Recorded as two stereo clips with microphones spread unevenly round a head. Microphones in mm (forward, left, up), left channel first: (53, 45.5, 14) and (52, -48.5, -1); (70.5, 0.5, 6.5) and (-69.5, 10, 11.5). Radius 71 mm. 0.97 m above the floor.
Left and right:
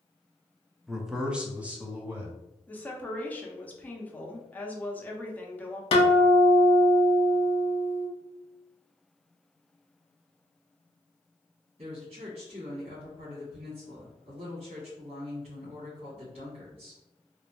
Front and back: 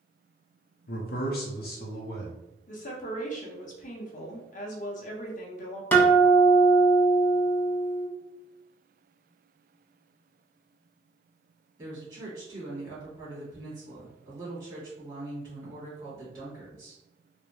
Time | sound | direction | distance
0.9 | a man speaking | 5° right | 0.7 m
2.7 | a woman speaking | 10° left | 0.9 m
5.9 | a guitar | 70° left | 0.8 m
11.8 | a woman speaking | 120° right | 1.9 m